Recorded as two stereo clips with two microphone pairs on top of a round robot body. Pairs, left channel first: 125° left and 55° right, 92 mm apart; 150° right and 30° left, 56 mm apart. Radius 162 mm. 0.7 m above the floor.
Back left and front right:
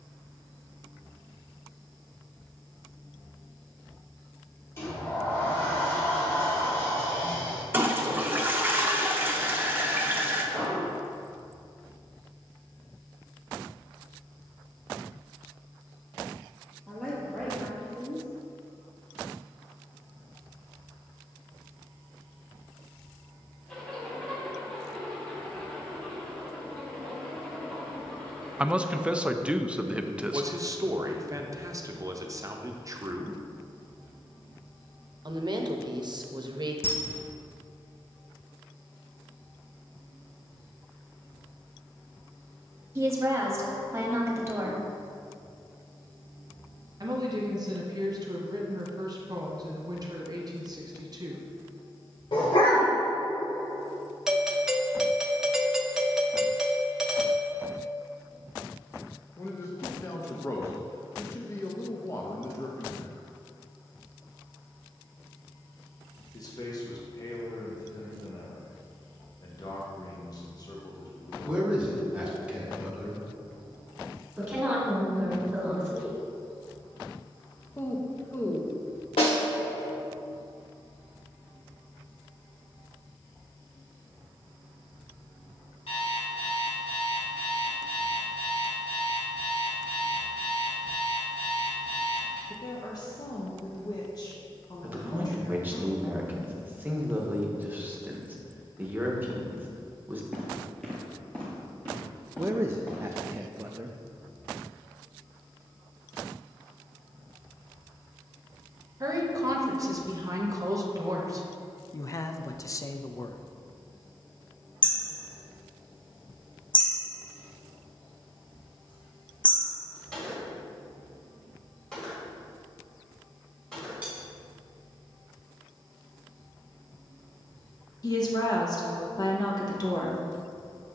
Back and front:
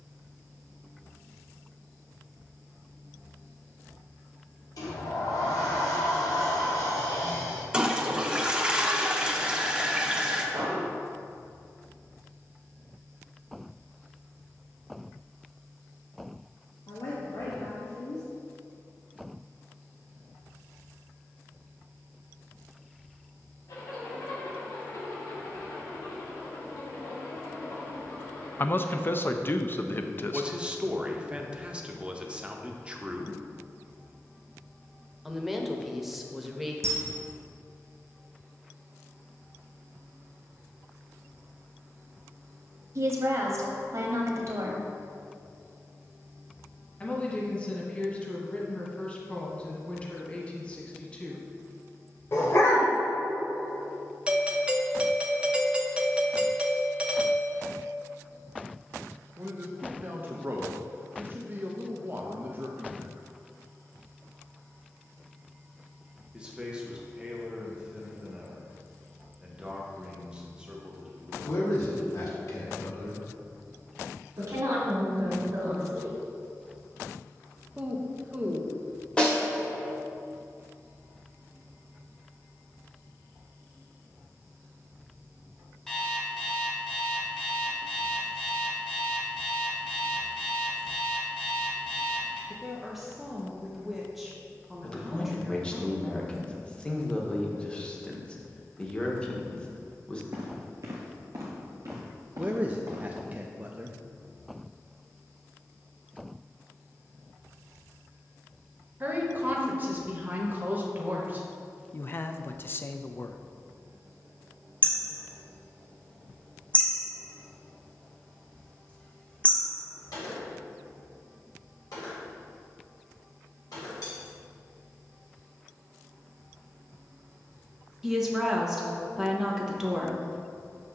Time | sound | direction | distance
4.8 | a sliding door | 170° right | 1.4 m
7.7 | a toilet flushing | 20° right | 0.9 m
10.5 | an explosion | 70° left | 1.2 m
16.9 | a woman speaking | 145° right | 1.1 m
23.7 | a zipper | 150° right | 1.9 m
28.6 | a man speaking | 110° right | 0.5 m
30.3 | a man speaking | 30° right | 0.8 m
35.2 | a woman speaking | 55° right | 0.9 m
36.8 | a camera shutter | 65° left | 0.6 m
43.0 | a woman speaking | 5° left | 1.2 m
47.0 | a woman speaking | 80° right | 1.2 m
52.3 | a dog barking | 165° left | 1.0 m
54.3 | a doorbell | 10° left | 1.0 m
59.4 | a man speaking | 70° left | 0.8 m
66.3 | a man speaking | 90° left | 1.2 m
71.4 | a man speaking | 125° right | 1.7 m
74.4 | a woman speaking | 25° left | 2 m
77.8 | a woman speaking | 65° left | 1.0 m
79.2 | a snare drum | 135° left | 1.6 m
85.9 | an alarm clock | 125° left | 1.4 m
92.5 | a woman speaking | 100° left | 1.0 m
94.8 | a man speaking | 85° right | 1.2 m
100.3 | footsteps | 40° left | 0.7 m
102.4 | a man speaking | 10° right | 0.5 m
109.0 | a woman speaking | 15° right | 1.0 m
111.9 | a man speaking | 165° left | 0.6 m
114.8 | hammering | 140° left | 1.0 m
120.1 | a gunshot | 150° right | 1.7 m
124.0 | cutlery clinking | 125° right | 1.7 m
128.0 | a woman speaking | 95° left | 1.3 m